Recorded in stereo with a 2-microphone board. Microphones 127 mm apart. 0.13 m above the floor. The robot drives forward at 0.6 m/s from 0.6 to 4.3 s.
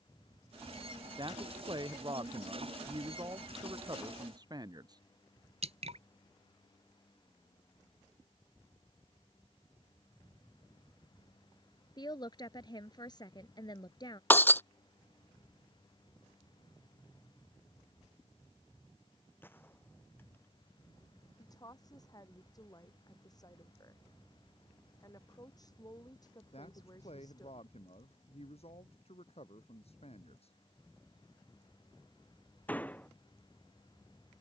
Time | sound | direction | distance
1.2 | a man speaking | 40° right (ahead or behind) | ?
5.6 | dripping | 55° right (ahead or behind) | ?
12.0 | a woman speaking | 35° left (ahead or behind) | ?
14.3 | breaking glass | 15° left (ahead or behind) | ?
19.4 | a gunshot | 15° left (ahead or behind) | ?
21.4 | a woman speaking | 30° left (ahead or behind) | ?
26.5 | a man speaking | 55° left (ahead or behind) | ?
32.7 | a door slam | 10° left (ahead or behind) | ?